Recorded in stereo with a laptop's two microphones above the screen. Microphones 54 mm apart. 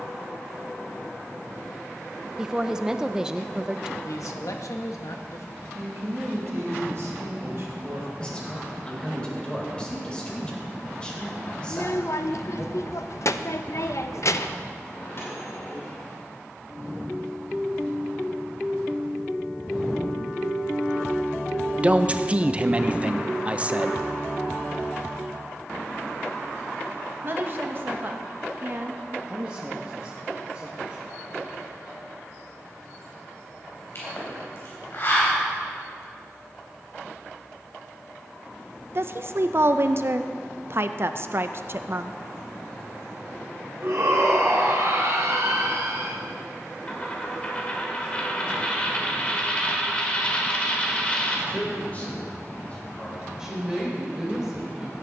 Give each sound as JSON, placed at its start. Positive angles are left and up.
{"t": 2.4, "sound": "a woman speaking", "side_deg": -15, "distance_m": 0.6}
{"t": 4.0, "sound": "a man speaking", "side_deg": 75, "distance_m": 1.2}
{"t": 5.8, "sound": "a man speaking", "side_deg": -55, "distance_m": 2.0}
{"t": 8.2, "sound": "a man speaking", "side_deg": 15, "distance_m": 4.0}
{"t": 11.6, "sound": "a child speaking", "side_deg": 65, "distance_m": 0.7}
{"t": 14.9, "sound": "a microwave", "side_deg": 55, "distance_m": 2.5}
{"t": 21.8, "sound": "a man speaking", "side_deg": -25, "distance_m": 0.5}
{"t": 27.2, "sound": "a woman speaking", "side_deg": -40, "distance_m": 0.9}
{"t": 29.3, "sound": "a man speaking", "side_deg": -20, "distance_m": 1.5}
{"t": 34.0, "sound": "a pop", "side_deg": 50, "distance_m": 3.0}
{"t": 39.0, "sound": "a woman speaking", "side_deg": -50, "distance_m": 0.5}
{"t": 43.8, "sound": "a shout", "side_deg": -60, "distance_m": 1.8}
{"t": 46.9, "sound": "a dropped coin", "side_deg": 25, "distance_m": 1.5}
{"t": 51.5, "sound": "a man speaking", "side_deg": 35, "distance_m": 4.0}
{"t": 53.4, "sound": "a woman speaking", "side_deg": -15, "distance_m": 3.5}